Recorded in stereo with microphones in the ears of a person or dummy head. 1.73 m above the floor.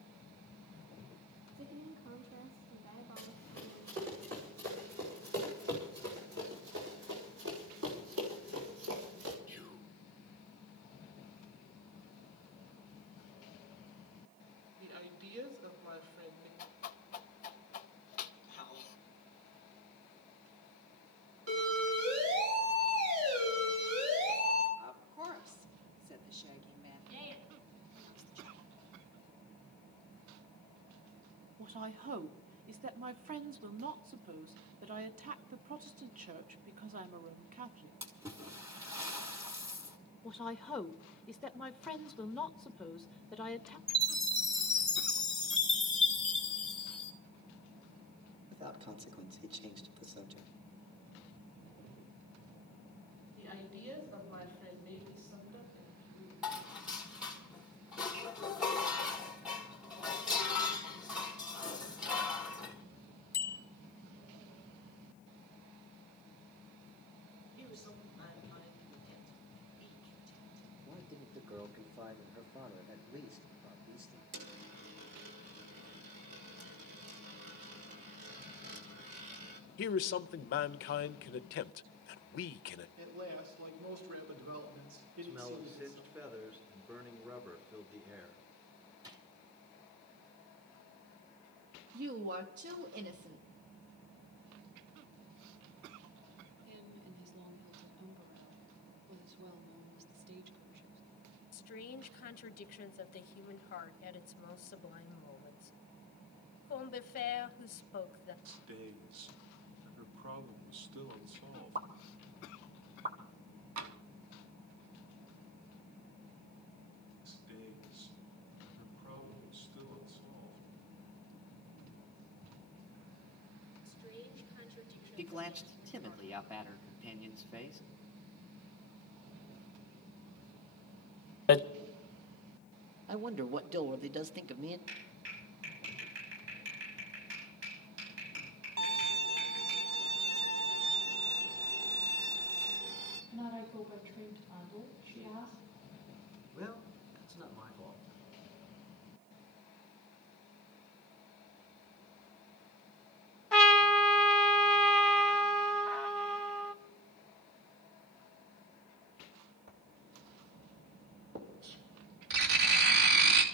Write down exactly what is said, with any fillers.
Thickening contrast and diabolic the ideas of my friend Nick. How? Of course, said the Shaggy Man. Yeah. What I hope is that my friends will not suppose that I attack the Protestant Church because I am a Roman Catholic. What I hope is that my friends will not suppose that I attack... Without consequence, he changed the subject. The ideas of my friend may be summed up in Here is something I am not content. Be content. Why didn't the girl confide in her father at least about these things? Here is something mankind can attempt, and we can attempt. At last, like most rapid developments, the smell of singed feathers and burning rubber filled the air. You are too innocent. Him and his long hills of umbrella was as well known as the stagecoaches. Strange contradictions of the human heart at its most sublime moments. Combeferre, who spoke the days. Her problem was still unsolved. Days. Her problem was still unsolved. Strange contradiction. He glanced timidly up at her companion's face. I wonder what Dilworthy does think of me and... Not I go by train to London, she asked. Well, that's not my fault.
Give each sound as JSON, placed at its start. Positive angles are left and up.
{"t": 1.6, "sound": "a woman speaking", "side_deg": -65, "distance_m": 1.4}
{"t": 3.2, "sound": "running footsteps", "side_deg": -50, "distance_m": 7.5}
{"t": 9.5, "sound": "whispering", "side_deg": -10, "distance_m": 2.5}
{"t": 14.8, "sound": "a woman speaking", "side_deg": -65, "distance_m": 3.0}
{"t": 16.6, "sound": "a whoosh", "side_deg": 45, "distance_m": 0.8}
{"t": 21.5, "sound": "a siren", "side_deg": -80, "distance_m": 6.0}
{"t": 24.8, "sound": "a woman speaking", "side_deg": -25, "distance_m": 4.5}
{"t": 27.1, "sound": "a woman speaking", "side_deg": -40, "distance_m": 9.0}
{"t": 31.6, "sound": "a woman speaking", "side_deg": -45, "distance_m": 0.8}
{"t": 38.0, "sound": "a splash", "side_deg": -20, "distance_m": 2.0}
{"t": 40.2, "sound": "a woman speaking", "side_deg": 5, "distance_m": 0.5}
{"t": 43.9, "sound": "a chime", "side_deg": 5, "distance_m": 3.5}
{"t": 48.5, "sound": "a man speaking", "side_deg": -30, "distance_m": 4.0}
{"t": 53.4, "sound": "a woman speaking", "side_deg": -55, "distance_m": 7.5}
{"t": 56.4, "sound": "dishes clattering", "side_deg": -5, "distance_m": 3.0}
{"t": 63.3, "sound": "a bicycle bell", "side_deg": 20, "distance_m": 2.0}
{"t": 67.5, "sound": "a man speaking", "side_deg": -75, "distance_m": 8.5}
{"t": 70.9, "sound": "a man speaking", "side_deg": -15, "distance_m": 0.9}
{"t": 74.3, "sound": "a dropped coin", "side_deg": -50, "distance_m": 1.7}
{"t": 79.8, "sound": "a man speaking", "side_deg": 45, "distance_m": 0.5}
{"t": 83.0, "sound": "a man speaking", "side_deg": -80, "distance_m": 2.5}
{"t": 85.2, "sound": "a man speaking", "side_deg": -15, "distance_m": 2.0}
{"t": 89.0, "sound": "a drawer", "side_deg": -15, "distance_m": 3.0}
{"t": 91.9, "sound": "a woman speaking", "side_deg": -50, "distance_m": 0.9}
{"t": 96.7, "sound": "a woman speaking", "side_deg": -60, "distance_m": 2.0}
{"t": 101.5, "sound": "a woman speaking", "side_deg": 45, "distance_m": 0.8}
{"t": 108.5, "sound": "a man speaking", "side_deg": -70, "distance_m": 1.2}
{"t": 111.8, "sound": "a pop", "side_deg": -50, "distance_m": 1.7}
{"t": 113.8, "sound": "tapping", "side_deg": -80, "distance_m": 1.2}
{"t": 117.2, "sound": "a man speaking", "side_deg": -55, "distance_m": 8.5}
{"t": 123.8, "sound": "a woman speaking", "side_deg": -25, "distance_m": 4.5}
{"t": 125.2, "sound": "a man speaking", "side_deg": -10, "distance_m": 2.0}
{"t": 131.5, "sound": "hammering", "side_deg": 45, "distance_m": 0.7}
{"t": 133.1, "sound": "a man speaking", "side_deg": -40, "distance_m": 0.8}
{"t": 134.9, "sound": "a clap", "side_deg": -85, "distance_m": 8.0}
{"t": 138.8, "sound": "a violin", "side_deg": -50, "distance_m": 1.4}
{"t": 143.3, "sound": "a woman speaking", "side_deg": -25, "distance_m": 6.5}
{"t": 146.5, "sound": "a man speaking", "side_deg": -20, "distance_m": 2.0}
{"t": 153.5, "sound": "a trumpet", "side_deg": 5, "distance_m": 0.8}
{"t": 159.7, "sound": "writing", "side_deg": -55, "distance_m": 2.5}